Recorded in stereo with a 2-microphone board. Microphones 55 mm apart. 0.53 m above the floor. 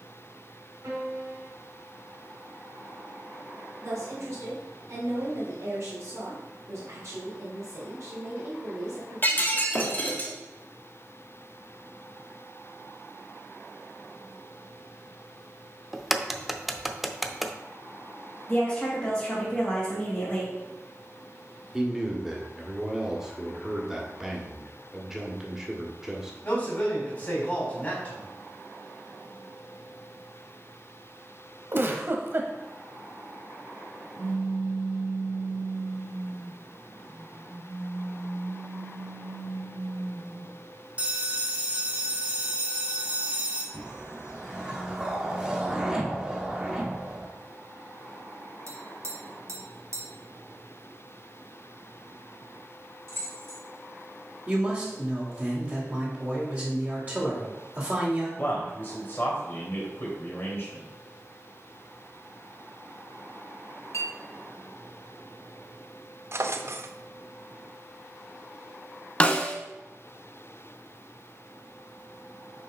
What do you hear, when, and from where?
0.8 s a piano: 55° right (ahead or behind), 3.5 m
3.8 s a woman speaking: 55° right (ahead or behind), 2.5 m
9.2 s breaking glass: 35° left (ahead or behind), 1.2 m
15.9 s a crack: centre (ahead or behind), 0.6 m
18.5 s a woman speaking: 25° left (ahead or behind), 3 m
21.7 s a man speaking: 10° right (ahead or behind), 1.5 m
26.4 s a man speaking: 25° left (ahead or behind), 4 m
31.7 s a giggle: 40° right (ahead or behind), 0.9 m
34.2 s a pop: 55° right (ahead or behind), 3.5 m
41.0 s a bell: 25° right (ahead or behind), 1.1 m
43.7 s a whoosh: 15° right (ahead or behind), 1.3 m
48.7 s tapping: 65° right (ahead or behind), 1.4 m
53.1 s keys jangling: 50° right (ahead or behind), 3 m
54.5 s a man speaking: 30° right (ahead or behind), 2 m
58.4 s a man speaking: 40° left (ahead or behind), 3 m
63.9 s a clink: 75° left (ahead or behind), 1.9 m
66.3 s a drawer: 55° right (ahead or behind), 0.5 m
69.2 s a snare drum: 25° left (ahead or behind), 0.9 m